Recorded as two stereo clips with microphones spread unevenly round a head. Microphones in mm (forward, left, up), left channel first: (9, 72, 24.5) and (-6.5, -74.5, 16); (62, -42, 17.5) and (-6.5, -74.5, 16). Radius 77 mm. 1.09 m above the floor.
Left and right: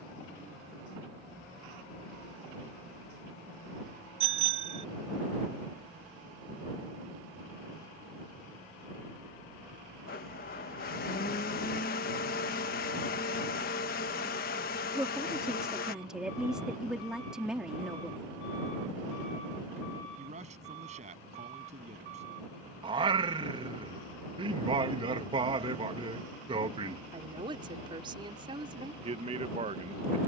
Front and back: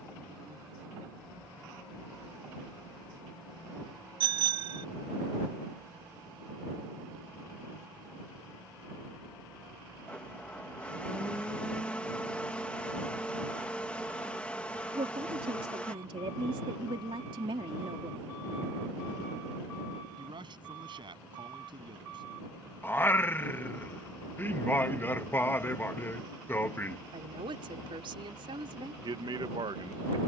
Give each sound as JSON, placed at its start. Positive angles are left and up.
{"t": 4.2, "sound": "a bicycle bell", "azimuth_deg": -145}
{"t": 10.1, "sound": "a blender", "azimuth_deg": 105}
{"t": 14.9, "sound": "a woman speaking", "azimuth_deg": 180}
{"t": 20.2, "sound": "a man speaking", "azimuth_deg": -140}
{"t": 22.8, "sound": "singing", "azimuth_deg": -35}
{"t": 27.1, "sound": "a woman speaking", "azimuth_deg": -155}
{"t": 29.0, "sound": "a man speaking", "azimuth_deg": -145}